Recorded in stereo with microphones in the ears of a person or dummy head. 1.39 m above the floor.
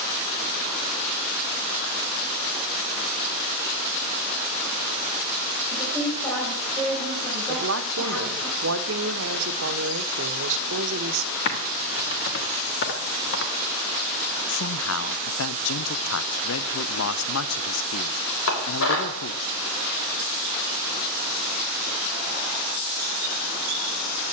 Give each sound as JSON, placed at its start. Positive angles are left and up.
{"t": 5.7, "sound": "a woman speaking", "side_deg": 20, "distance_m": 5.5}
{"t": 7.5, "sound": "a woman speaking", "side_deg": -80, "distance_m": 1.6}
{"t": 11.4, "sound": "typing on a keyboard", "side_deg": 65, "distance_m": 2.5}
{"t": 14.5, "sound": "a man speaking", "side_deg": 80, "distance_m": 0.8}
{"t": 18.5, "sound": "dishes clattering", "side_deg": 75, "distance_m": 3.5}